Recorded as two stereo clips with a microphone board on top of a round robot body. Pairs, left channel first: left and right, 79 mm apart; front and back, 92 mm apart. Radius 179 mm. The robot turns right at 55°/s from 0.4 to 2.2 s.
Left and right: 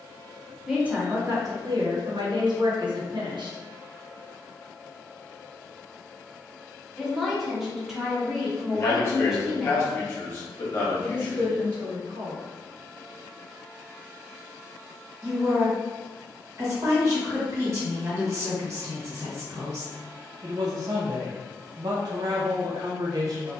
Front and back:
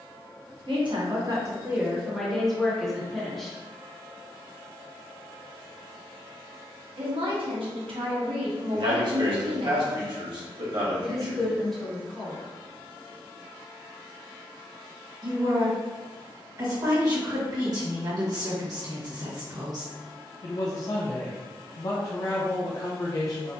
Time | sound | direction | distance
0.7 | a woman speaking | 170° right | 1.2 m
7.0 | a woman speaking | 175° right | 1.2 m
8.7 | a man speaking | 150° left | 1.2 m
11.0 | a woman speaking | 85° right | 1.3 m
15.2 | a woman speaking | 140° right | 1.8 m
20.4 | a man speaking | 50° right | 0.5 m